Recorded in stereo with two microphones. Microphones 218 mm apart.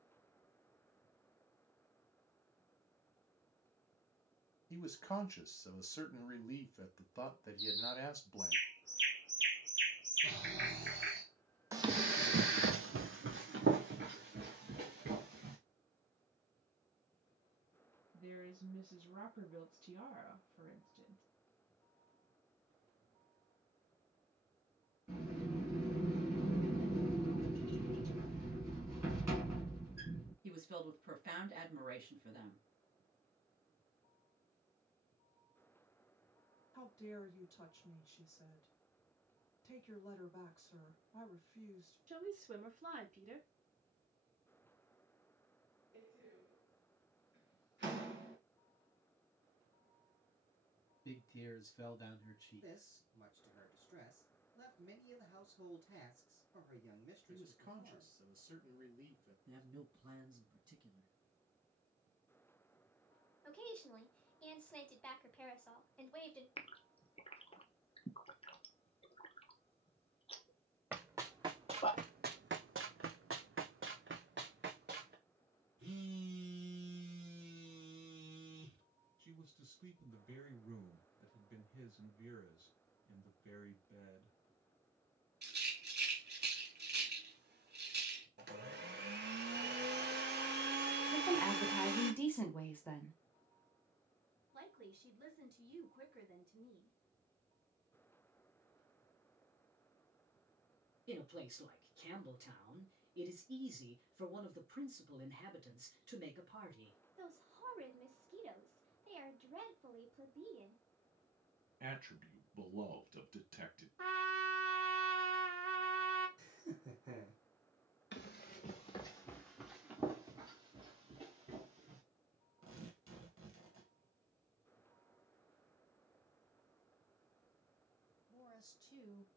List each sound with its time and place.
4.7 s a man speaking: 15° left (ahead or behind), 1.0 m
7.6 s a bird: 55° right (ahead or behind), 1.5 m
10.2 s snoring: 60° right (ahead or behind), 2.5 m
11.7 s running footsteps: 10° right (ahead or behind), 0.6 m; by 15.6 s 50° right (ahead or behind), 2.5 m
18.1 s a woman speaking: 40° right (ahead or behind), 2 m
25.1 s a sliding door: 15° right (ahead or behind), 2.5 m
30.4 s a woman speaking: 45° right (ahead or behind), 2.5 m
36.7 s a woman speaking: 15° left (ahead or behind), 1.6 m
42.1 s a woman speaking: 35° right (ahead or behind), 2.0 m
45.9 s a door slam: 55° right (ahead or behind), 1.5 m
51.0 s a man speaking: 15° left (ahead or behind), 1.6 m
52.6 s a man speaking: 60° right (ahead or behind), 3.5 m
57.3 s a man speaking: 45° right (ahead or behind), 2.0 m
59.5 s a man speaking: 20° right (ahead or behind), 2.5 m
63.4 s a woman speaking: 5° left (ahead or behind), 1.4 m
66.6 s a gasp: 25° left (ahead or behind), 0.6 m
70.9 s running footsteps: 10° right (ahead or behind), 1.1 m; by 75.2 s 50° right (ahead or behind), 1.6 m
75.8 s a phone buzzing: 50° right (ahead or behind), 3 m
79.2 s a man speaking: 55° right (ahead or behind), 3.5 m
85.4 s a rattle: 50° right (ahead or behind), 2 m
88.4 s a blender: 50° right (ahead or behind), 1.0 m
91.1 s a woman speaking: 10° left (ahead or behind), 1.3 m
94.5 s a woman speaking: 50° right (ahead or behind), 2 m
101.1 s a man speaking: 50° right (ahead or behind), 3 m
107.2 s a woman speaking: 30° right (ahead or behind), 1.9 m
111.8 s a man speaking: 40° right (ahead or behind), 1.3 m
114.0 s a trumpet: 75° right (ahead or behind), 0.7 m
116.4 s laughter: 20° right (ahead or behind), 2 m
118.1 s running footsteps: 55° left (ahead or behind), 0.9 m; by 122.0 s 35° right (ahead or behind), 2 m
122.6 s tearing paper: 85° right, 2.0 m
128.3 s a woman speaking: 15° left (ahead or behind), 1.2 m